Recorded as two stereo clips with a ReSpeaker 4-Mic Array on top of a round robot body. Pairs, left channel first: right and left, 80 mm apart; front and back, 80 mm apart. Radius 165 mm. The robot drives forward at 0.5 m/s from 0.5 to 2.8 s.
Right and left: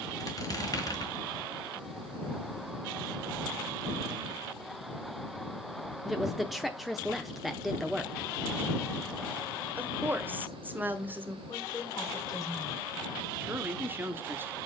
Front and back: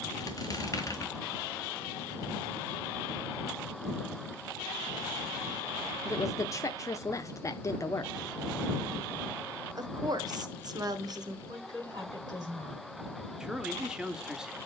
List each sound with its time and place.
0.2 s a squeak: 50° right, 2.5 m; by 1.2 s 55° right, 2 m
6.0 s a woman speaking: straight ahead, 1.0 m
9.8 s a woman speaking: 150° left, 1.6 m
11.5 s a woman speaking: 140° right, 6 m
13.4 s a man speaking: 105° left, 1.1 m